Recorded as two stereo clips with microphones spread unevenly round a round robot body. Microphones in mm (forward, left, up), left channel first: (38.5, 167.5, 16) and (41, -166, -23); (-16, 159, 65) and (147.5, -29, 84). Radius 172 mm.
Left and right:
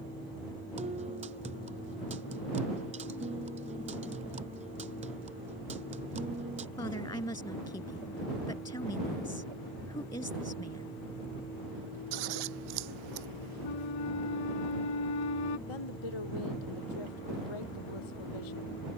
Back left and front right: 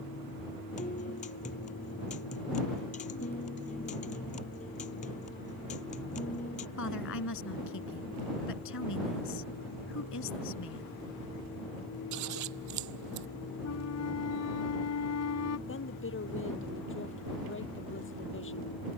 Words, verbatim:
Father, I must not keep you, but tell me this. Who is this man? Then the bitter wind and the drift would break the blissful vision.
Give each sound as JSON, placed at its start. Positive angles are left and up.
{"t": 0.8, "sound": "a guitar", "azimuth_deg": -160}
{"t": 6.8, "sound": "a woman speaking", "azimuth_deg": 170}
{"t": 12.1, "sound": "scissors", "azimuth_deg": -75}
{"t": 13.6, "sound": "a flute", "azimuth_deg": 115}
{"t": 15.7, "sound": "a woman speaking", "azimuth_deg": 95}